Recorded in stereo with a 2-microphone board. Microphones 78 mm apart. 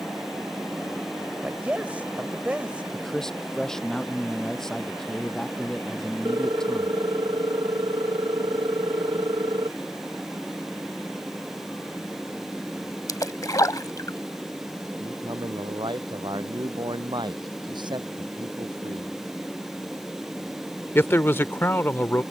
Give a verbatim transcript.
But yes, of the best. The crisp, fresh mountain air outside the cave acted as an immediate tonic. Becoming the right of our newborn Mike to set the people free. If there was a crowd on the rope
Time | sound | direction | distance
1.4 | a woman speaking | 20° right (ahead or behind) | ?
2.9 | a man speaking | 5° left (ahead or behind) | ?
6.2 | a ringtone | 85° right | ?
13.1 | a splash | 50° left (ahead or behind) | ?
15.0 | a man speaking | 75° right (ahead or behind) | ?
20.9 | a man speaking | 30° left (ahead or behind) | ?